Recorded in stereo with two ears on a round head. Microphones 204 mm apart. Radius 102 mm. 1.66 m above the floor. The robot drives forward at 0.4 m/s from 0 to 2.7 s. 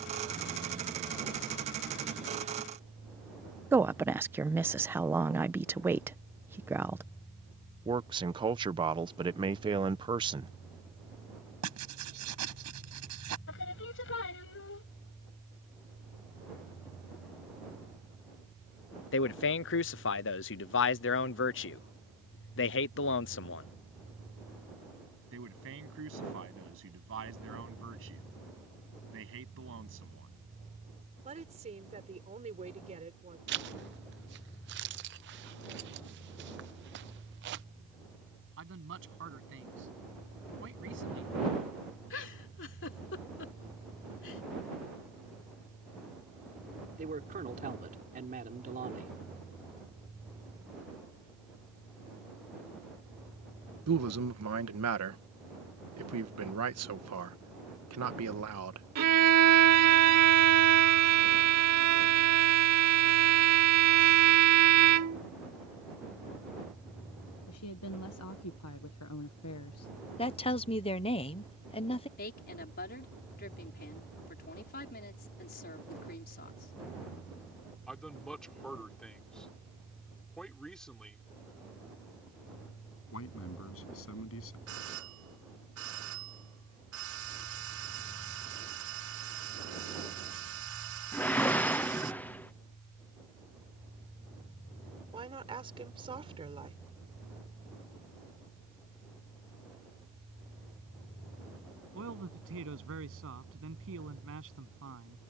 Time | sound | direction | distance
3.7 | a woman speaking | 10° right (ahead or behind) | ?
7.8 | a man speaking | 20° right (ahead or behind) | ?
11.6 | writing | 85° right | ?
13.5 | singing | 60° left (ahead or behind) | ?
19.1 | a man speaking | 55° left (ahead or behind) | ?
25.3 | a man speaking | 60° right (ahead or behind) | ?
31.2 | a woman speaking | 30° right (ahead or behind) | ?
33.5 | a zipper | 50° right (ahead or behind) | ?
38.6 | a man speaking | 55° right (ahead or behind) | ?
42.1 | a giggle | 60° left (ahead or behind) | ?
47.0 | a man speaking | 35° right (ahead or behind) | ?
53.9 | a man speaking | 75° right (ahead or behind) | ?
59.0 | a violin | 75° right (ahead or behind) | ?
67.5 | a woman speaking | 75° left (ahead or behind) | ?
70.2 | a woman speaking | 25° left (ahead or behind) | ?
72.2 | a woman speaking | 45° left (ahead or behind) | ?
77.9 | a man speaking | centre (ahead or behind) | ?
83.1 | a man speaking | 65° left (ahead or behind) | ?
84.7 | a doorbell | 70° right (ahead or behind) | ?
91.1 | a whoosh | 10° left (ahead or behind) | ?
95.1 | a woman speaking | 25° right (ahead or behind) | ?
102.0 | a man speaking | 65° right (ahead or behind) | ?